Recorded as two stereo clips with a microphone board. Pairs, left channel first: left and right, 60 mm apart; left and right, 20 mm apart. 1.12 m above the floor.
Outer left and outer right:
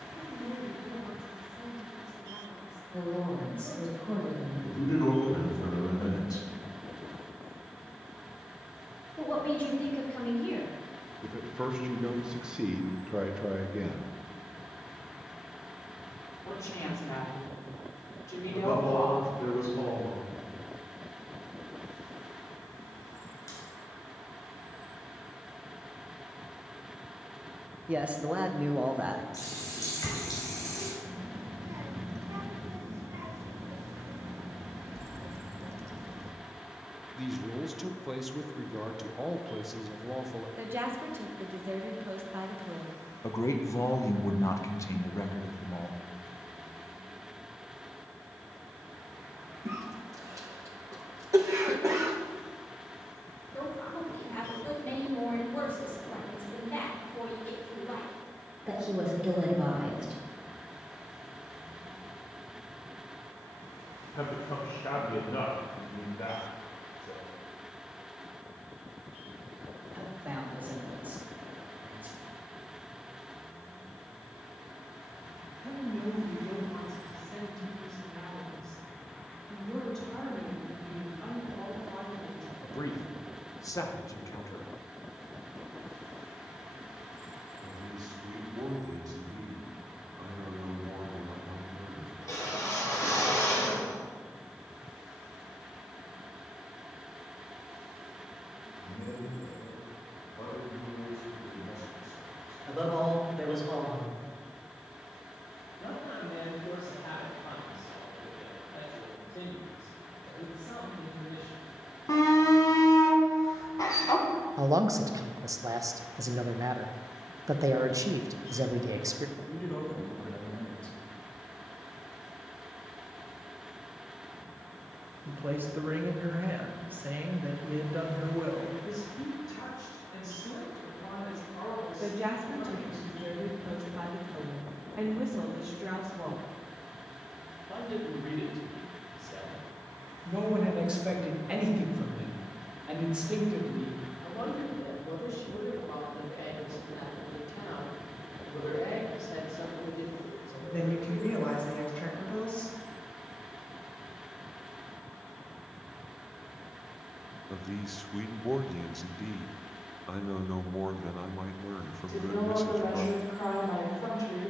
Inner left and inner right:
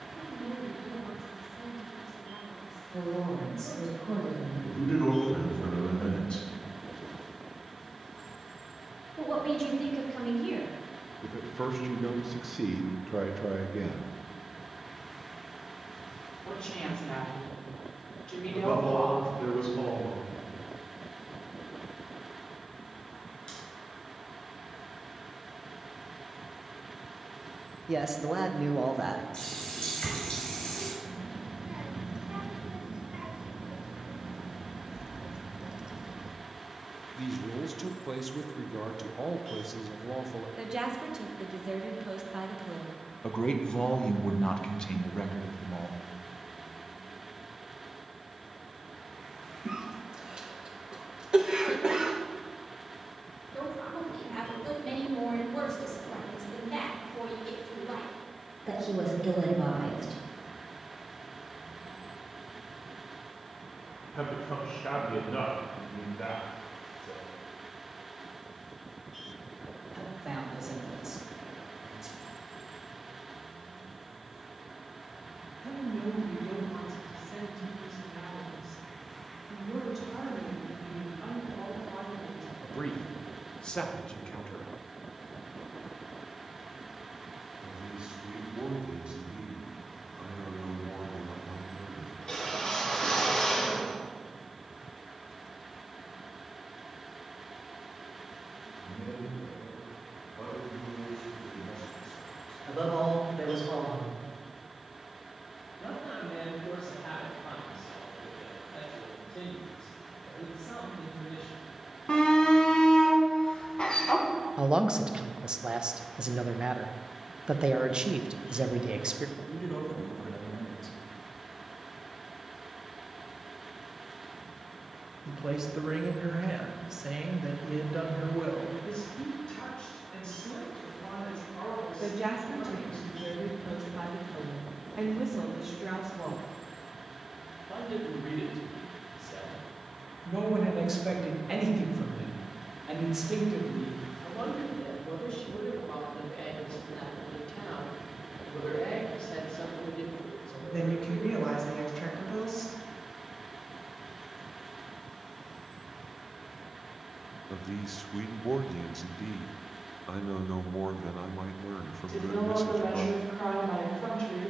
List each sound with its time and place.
0.1 s a woman speaking: 15° right (ahead or behind), 3.5 m
2.9 s a woman speaking: 20° left (ahead or behind), 3.5 m
4.6 s a man speaking: 80° left, 2.5 m
9.2 s a woman speaking: 30° left (ahead or behind), 1.5 m
11.2 s a man speaking: 10° right (ahead or behind), 0.8 m
16.4 s a woman speaking: 55° left (ahead or behind), 2 m
18.5 s a man speaking: 70° left (ahead or behind), 3 m
23.5 s a crack: 55° left (ahead or behind), 3 m
27.9 s a man speaking: 20° right (ahead or behind), 0.7 m
29.3 s a running tap: 85° left, 3.5 m
31.0 s a child speaking: 50° right (ahead or behind), 1.0 m
37.2 s a man speaking: 5° right (ahead or behind), 0.6 m
40.6 s a woman speaking: 40° right (ahead or behind), 1.0 m
43.2 s a man speaking: 50° left (ahead or behind), 0.7 m
49.6 s a cough: 60° right (ahead or behind), 1.3 m
53.5 s a woman speaking: 30° left (ahead or behind), 3 m
58.7 s a woman speaking: 20° right (ahead or behind), 1.7 m
64.1 s a man speaking: 85° left, 1.1 m
69.9 s a man speaking: 25° right (ahead or behind), 2 m
75.6 s a woman speaking: 5° left (ahead or behind), 4 m
82.6 s a man speaking: 60° left (ahead or behind), 0.8 m
87.6 s a man speaking: 80° right, 1.7 m
92.2 s a whoosh: 55° left (ahead or behind), 2 m
98.8 s a man speaking: 65° left (ahead or behind), 2.5 m
102.7 s a man speaking: 5° right (ahead or behind), 2.5 m
105.8 s a man speaking: 75° left (ahead or behind), 2.5 m
112.1 s a shout: 60° left (ahead or behind), 1.2 m
114.6 s a man speaking: 60° right (ahead or behind), 0.5 m
119.4 s a man speaking: 15° left (ahead or behind), 1.6 m
125.2 s a man speaking: 30° right (ahead or behind), 1.0 m
128.8 s a woman speaking: 75° left (ahead or behind), 1.9 m
132.0 s a woman speaking: 25° right (ahead or behind), 1.2 m
137.7 s a man speaking: centre (ahead or behind), 3 m
140.2 s a man speaking: 20° right (ahead or behind), 1.7 m
144.2 s a woman speaking: 65° left (ahead or behind), 2 m
150.6 s a woman speaking: 20° left (ahead or behind), 1.5 m
157.5 s a man speaking: 5° left (ahead or behind), 0.5 m
162.1 s a woman speaking: 80° left, 3.5 m